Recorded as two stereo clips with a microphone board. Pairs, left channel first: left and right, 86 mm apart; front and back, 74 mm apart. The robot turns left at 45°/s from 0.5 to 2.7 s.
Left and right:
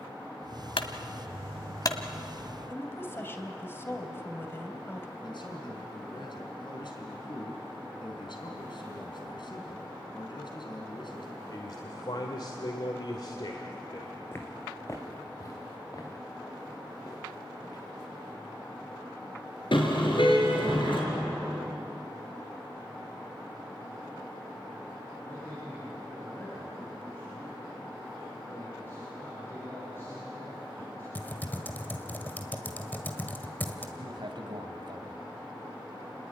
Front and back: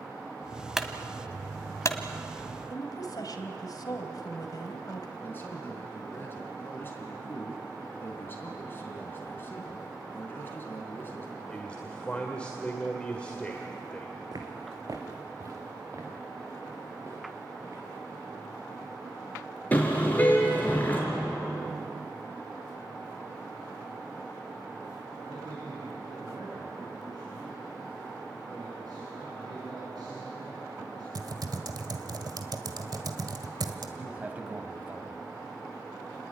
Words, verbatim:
In the procession of the soul from within out. And some of them who were at it promised to improve all these others so long as they see them, and just as long as they It is the finest thing on the estate.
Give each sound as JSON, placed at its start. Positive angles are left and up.
{"t": 0.8, "sound": "a clunk", "azimuth_deg": 95, "distance_m": 1.5}
{"t": 2.7, "sound": "a woman speaking", "azimuth_deg": 30, "distance_m": 3.0}
{"t": 5.2, "sound": "a man speaking", "azimuth_deg": 60, "distance_m": 5.0}
{"t": 11.5, "sound": "a man speaking", "azimuth_deg": 70, "distance_m": 1.9}
{"t": 14.3, "sound": "footsteps", "azimuth_deg": 150, "distance_m": 2.0}
{"t": 19.7, "sound": "a car horn", "azimuth_deg": 70, "distance_m": 5.5}
{"t": 25.2, "sound": "a man speaking", "azimuth_deg": 155, "distance_m": 6.5}
{"t": 31.1, "sound": "typing on a keyboard", "azimuth_deg": 160, "distance_m": 1.8}
{"t": 34.0, "sound": "a man speaking", "azimuth_deg": -110, "distance_m": 2.5}